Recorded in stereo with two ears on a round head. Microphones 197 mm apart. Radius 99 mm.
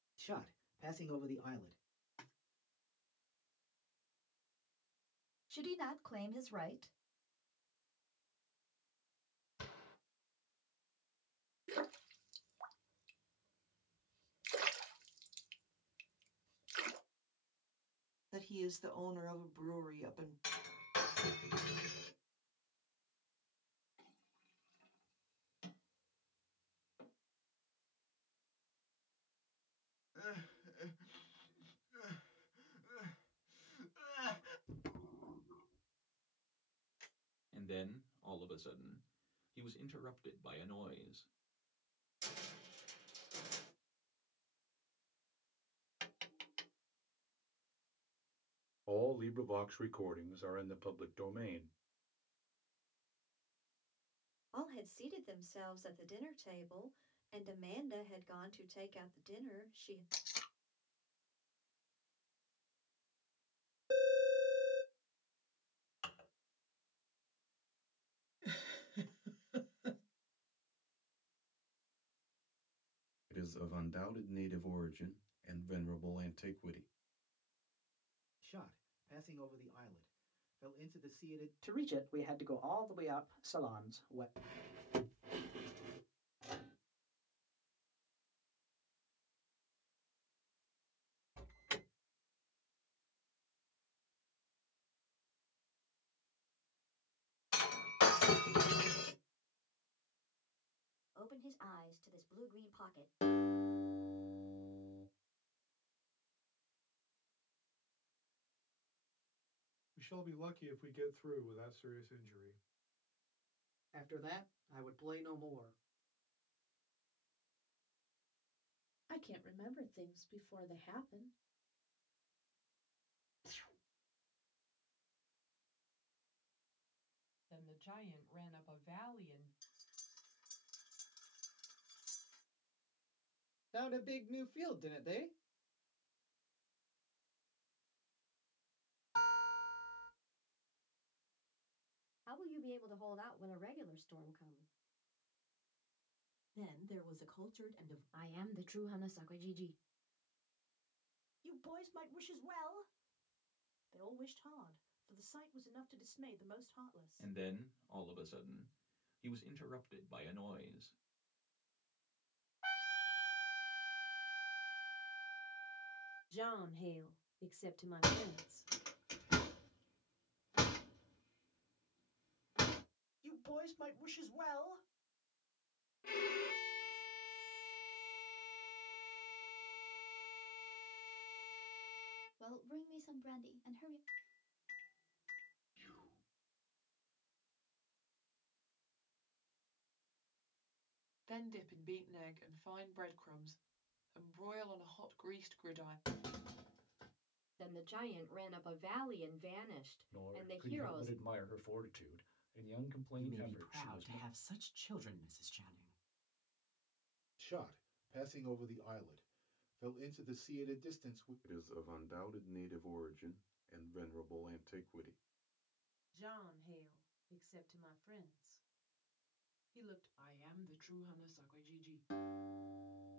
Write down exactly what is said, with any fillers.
Shot, passing over the eyelid. Should he not claim his right? That he is the owner of a brewery up in... And then, all of a sudden, he was interrupted by a noise. All LibriVox recordings are in the public domain. All had seated themselves at the dinner table, and Amanda had gone to take out the dinner. She had... It is of undoubted native origin and venerable antiquity. Shot, passing over the eyelid, fell into the seated... To reach it, we had to go all the way up Salon's wet... Opened his eyes to this blue-green pocket. We shall be lucky if we get through without serious injury. After that, I would play no more. I can't remember things before they happen. Then the giant ran up a valley and... Found a big new field, didn't they? How will you be able to hold out when a regular storm comes? Then there was a cultured and... I am the true Hanasakwa Jiji. You boys might wish as well. They all wished hard, for the sight was enough to dismay the most heartless. And then, all of a sudden, he was interrupted by a noise. John hail, except to my parents. You boys might wish as well. Well, bring me some brandy and hurry up. You. Then dip in beaten egg and fine breadcrumbs and broil on a hot greased gridiron. Then the giant ran up a valley and vanished, Nor and the could heroes... you but admire her fortitude and the uncomplaining effort. You may be proud to have such children, Missus Channing. Shot, passing over the eyelid, fell into the sea at a distance. It is of undoubted native origin and venerable antiquity. John hail, except to my friends. He looked, I am the true Hanasakwa Jiji.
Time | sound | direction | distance
0.2 | a man speaking | 15° right (ahead or behind) | 1.2 m
2.2 | a splash | 25° left (ahead or behind) | 1.5 m
5.5 | a woman speaking | centre (ahead or behind) | 1.2 m
9.6 | a gunshot | 70° left (ahead or behind) | 1.1 m
11.7 | a splash | 40° right (ahead or behind) | 0.5 m
18.3 | a woman speaking | 20° right (ahead or behind) | 1.1 m
20.4 | breaking glass | 60° left (ahead or behind) | 1.2 m
24.0 | a clink | 50° left (ahead or behind) | 1.0 m
30.1 | crying | 65° left (ahead or behind) | 0.7 m
34.7 | footsteps | 30° left (ahead or behind) | 0.5 m
37.5 | a man speaking | 25° left (ahead or behind) | 1.5 m
42.2 | a cupboard door | 20° right (ahead or behind) | 1.7 m
46.0 | tapping | 10° right (ahead or behind) | 1.3 m
48.9 | a man speaking | 5° right (ahead or behind) | 0.8 m
54.5 | a woman speaking | 5° left (ahead or behind) | 0.8 m
60.1 | tape being pulled | 45° left (ahead or behind) | 0.6 m
63.9 | a phone ringing | 15° right (ahead or behind) | 0.8 m
66.0 | dishes clattering | 30° left (ahead or behind) | 1.5 m
68.4 | a giggle | 20° right (ahead or behind) | 1.0 m
73.3 | a man speaking | 45° left (ahead or behind) | 1.2 m
78.4 | a man speaking | 10° right (ahead or behind) | 0.9 m
81.6 | a man speaking | 20° right (ahead or behind) | 0.8 m
84.4 | cutlery clinking | 35° right (ahead or behind) | 0.6 m
86.4 | a microwave | centre (ahead or behind) | 0.7 m
91.4 | an alarm | 10° right (ahead or behind) | 1.7 m
97.5 | breaking glass | 75° left (ahead or behind) | 1.1 m
101.2 | a woman speaking | 15° left (ahead or behind) | 0.9 m
103.2 | a guitar | 30° left (ahead or behind) | 0.6 m
110.0 | a man speaking | 5° left (ahead or behind) | 1.4 m
113.9 | a man speaking | 20° right (ahead or behind) | 1.2 m
119.1 | a woman speaking | 25° left (ahead or behind) | 1.3 m
123.4 | a gunshot | 30° left (ahead or behind) | 1.7 m
127.5 | a woman speaking | 30° left (ahead or behind) | 1.5 m
129.6 | cutlery clinking | 25° left (ahead or behind) | 1.1 m
133.7 | a woman speaking | 25° left (ahead or behind) | 0.9 m
139.2 | a guitar | 20° left (ahead or behind) | 1.7 m
142.3 | a woman speaking | 10° left (ahead or behind) | 0.7 m
146.6 | a woman speaking | 25° left (ahead or behind) | 1.1 m
148.1 | a woman speaking | 10° right (ahead or behind) | 1.0 m
151.4 | a woman speaking | 25° right (ahead or behind) | 0.7 m
157.2 | a man speaking | centre (ahead or behind) | 1.2 m
162.6 | a trumpet | 15° left (ahead or behind) | 1.7 m
166.3 | a woman speaking | 30° left (ahead or behind) | 0.9 m
168.0 | a door slam | 20° left (ahead or behind) | 1.0 m
173.2 | a woman speaking | 25° left (ahead or behind) | 1.8 m
176.0 | a violin | 40° left (ahead or behind) | 0.5 m
182.4 | a woman speaking | 35° left (ahead or behind) | 1.2 m
184.1 | a microwave | 30° left (ahead or behind) | 0.7 m
185.8 | whispering | 10° left (ahead or behind) | 0.9 m
191.3 | a woman speaking | 25° right (ahead or behind) | 1.0 m
196.1 | a clunk | 20° left (ahead or behind) | 1.4 m
197.6 | a woman speaking | 25° right (ahead or behind) | 0.9 m
200.1 | a man speaking | 55° left (ahead or behind) | 1.2 m
203.2 | a woman speaking | 15° right (ahead or behind) | 1.0 m
207.4 | a man speaking | 25° right (ahead or behind) | 1.4 m
211.4 | a man speaking | 10° left (ahead or behind) | 0.8 m
216.1 | a woman speaking | 20° right (ahead or behind) | 1.4 m
220.2 | a woman speaking | 10° left (ahead or behind) | 1.7 m
222.1 | a guitar | 60° left (ahead or behind) | 0.7 m